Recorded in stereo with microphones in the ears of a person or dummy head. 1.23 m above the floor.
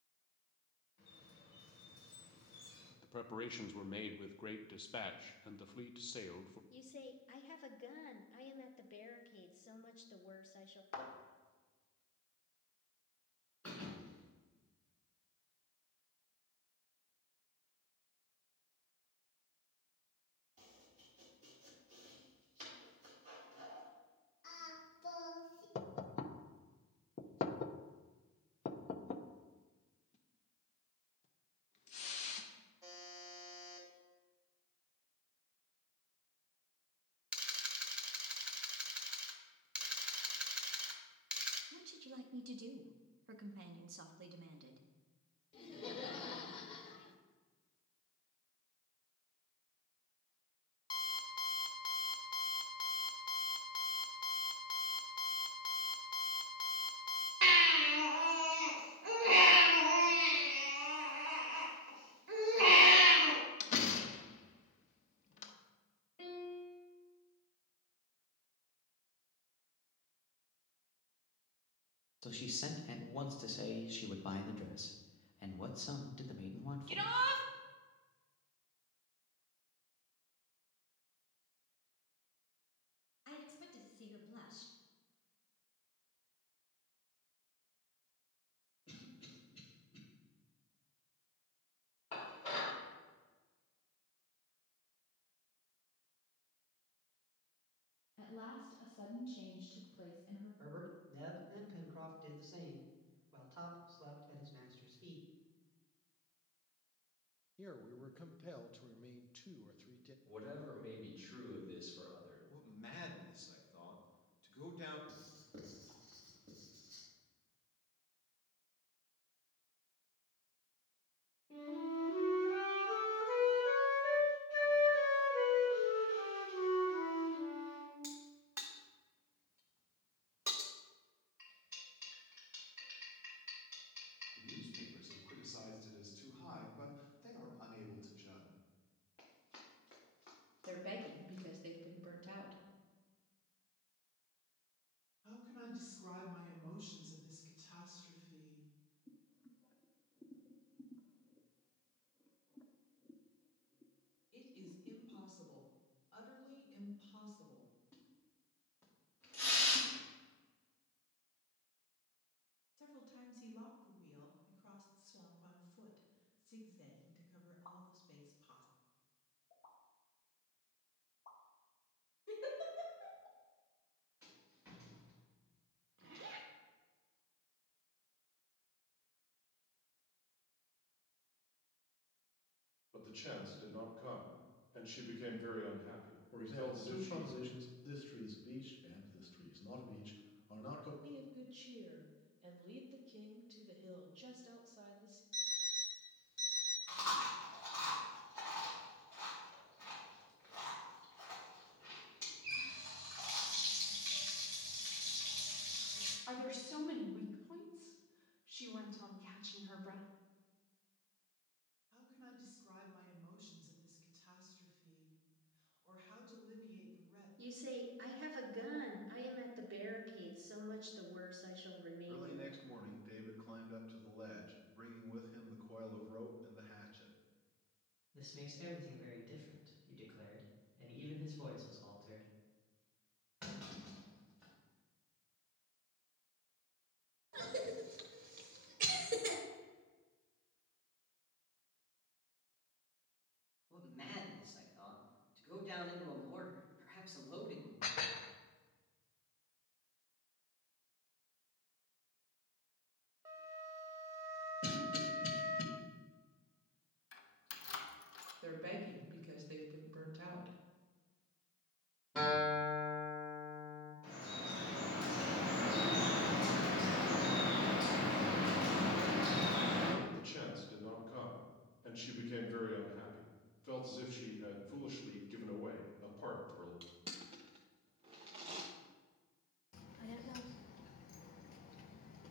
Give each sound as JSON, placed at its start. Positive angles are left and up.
{"t": 1.0, "sound": "a squeak", "side_deg": 70, "distance_m": 2.5}
{"t": 3.0, "sound": "a man speaking", "side_deg": 20, "distance_m": 0.5}
{"t": 6.7, "sound": "a woman speaking", "side_deg": 40, "distance_m": 0.7}
{"t": 10.9, "sound": "a thud", "side_deg": 50, "distance_m": 1.5}
{"t": 13.6, "sound": "a thud", "side_deg": 10, "distance_m": 2.5}
{"t": 20.6, "sound": "chopping", "side_deg": -40, "distance_m": 1.9}
{"t": 24.4, "sound": "singing", "side_deg": 50, "distance_m": 2.0}
{"t": 25.8, "sound": "knocking", "side_deg": 35, "distance_m": 0.5}
{"t": 30.1, "sound": "a splash", "side_deg": 30, "distance_m": 0.7}
{"t": 32.8, "sound": "a buzzer", "side_deg": -10, "distance_m": 1.7}
{"t": 37.3, "sound": "a camera shutter", "side_deg": -10, "distance_m": 0.9}
{"t": 41.7, "sound": "a woman speaking", "side_deg": -70, "distance_m": 0.7}
{"t": 45.5, "sound": "laughter", "side_deg": 30, "distance_m": 1.3}
{"t": 50.9, "sound": "an alarm clock", "side_deg": 25, "distance_m": 1.2}
{"t": 57.4, "sound": "a baby crying", "side_deg": -60, "distance_m": 1.9}
{"t": 63.6, "sound": "a door slam", "side_deg": 40, "distance_m": 0.9}
{"t": 66.2, "sound": "a piano", "side_deg": 40, "distance_m": 2.0}
{"t": 72.2, "sound": "a man speaking", "side_deg": 40, "distance_m": 1.0}
{"t": 76.9, "sound": "a shout", "side_deg": -30, "distance_m": 1.1}
{"t": 83.2, "sound": "a woman speaking", "side_deg": 70, "distance_m": 1.6}
{"t": 88.9, "sound": "a cough", "side_deg": 30, "distance_m": 3.0}
{"t": 92.1, "sound": "dishes clattering", "side_deg": 35, "distance_m": 3.0}
{"t": 98.2, "sound": "a woman speaking", "side_deg": 50, "distance_m": 1.3}
{"t": 100.6, "sound": "a man speaking", "side_deg": -20, "distance_m": 2.5}
{"t": 107.6, "sound": "a man speaking", "side_deg": 5, "distance_m": 0.6}
{"t": 110.2, "sound": "a man speaking", "side_deg": 0, "distance_m": 3.5}
{"t": 112.5, "sound": "a man speaking", "side_deg": 55, "distance_m": 1.4}
{"t": 115.1, "sound": "writing", "side_deg": -40, "distance_m": 1.9}
{"t": 121.5, "sound": "a flute", "side_deg": 25, "distance_m": 3.5}
{"t": 128.0, "sound": "a crack", "side_deg": -10, "distance_m": 0.8}
{"t": 131.4, "sound": "cutlery clinking", "side_deg": -10, "distance_m": 3.0}
{"t": 134.3, "sound": "a man speaking", "side_deg": 10, "distance_m": 3.5}
{"t": 139.2, "sound": "running footsteps", "side_deg": 30, "distance_m": 4.0}
{"t": 140.7, "sound": "a woman speaking", "side_deg": -45, "distance_m": 1.7}
{"t": 145.2, "sound": "a woman speaking", "side_deg": 25, "distance_m": 4.0}
{"t": 149.1, "sound": "boiling", "side_deg": 10, "distance_m": 0.7}
{"t": 154.3, "sound": "a woman speaking", "side_deg": 35, "distance_m": 3.5}
{"t": 157.9, "sound": "a splash", "side_deg": 10, "distance_m": 1.8}
{"t": 162.8, "sound": "a woman speaking", "side_deg": 60, "distance_m": 1.7}
{"t": 167.7, "sound": "a pop", "side_deg": 50, "distance_m": 1.6}
{"t": 172.3, "sound": "a giggle", "side_deg": 60, "distance_m": 3.0}
{"t": 174.2, "sound": "a rattle", "side_deg": -10, "distance_m": 2.0}
{"t": 176.0, "sound": "a zipper", "side_deg": -65, "distance_m": 1.3}
{"t": 182.9, "sound": "a man speaking", "side_deg": 45, "distance_m": 3.5}
{"t": 186.3, "sound": "a man speaking", "side_deg": 40, "distance_m": 1.6}
{"t": 191.0, "sound": "a woman speaking", "side_deg": -40, "distance_m": 1.5}
{"t": 195.3, "sound": "an alarm clock", "side_deg": 55, "distance_m": 3.0}
{"t": 196.9, "sound": "chewing", "side_deg": 10, "distance_m": 2.5}
{"t": 202.4, "sound": "a running tap", "side_deg": -70, "distance_m": 2.0}
{"t": 206.3, "sound": "a woman speaking", "side_deg": 10, "distance_m": 3.5}
{"t": 211.9, "sound": "a woman speaking", "side_deg": -15, "distance_m": 2.5}
{"t": 217.4, "sound": "a woman speaking", "side_deg": -65, "distance_m": 1.3}
{"t": 222.1, "sound": "a man speaking", "side_deg": 5, "distance_m": 2.0}
{"t": 228.1, "sound": "a man speaking", "side_deg": 0, "distance_m": 4.0}
{"t": 233.4, "sound": "a clunk", "side_deg": 0, "distance_m": 3.0}
{"t": 237.3, "sound": "a cough", "side_deg": -60, "distance_m": 0.9}
{"t": 243.7, "sound": "a man speaking", "side_deg": 15, "distance_m": 4.0}
{"t": 247.8, "sound": "dishes clattering", "side_deg": 45, "distance_m": 0.6}
{"t": 253.2, "sound": "a flute", "side_deg": -20, "distance_m": 0.5}
{"t": 254.6, "sound": "a cough", "side_deg": 85, "distance_m": 1.8}
{"t": 257.1, "sound": "keys jangling", "side_deg": 70, "distance_m": 1.1}
{"t": 258.4, "sound": "a woman speaking", "side_deg": -65, "distance_m": 1.8}
{"t": 262.1, "sound": "a guitar", "side_deg": 5, "distance_m": 3.0}
{"t": 264.0, "sound": "dripping", "side_deg": 40, "distance_m": 3.5}
{"t": 270.0, "sound": "a man speaking", "side_deg": 45, "distance_m": 2.5}
{"t": 276.8, "sound": "crushing", "side_deg": -30, "distance_m": 0.7}
{"t": 279.7, "sound": "a child speaking", "side_deg": 45, "distance_m": 0.6}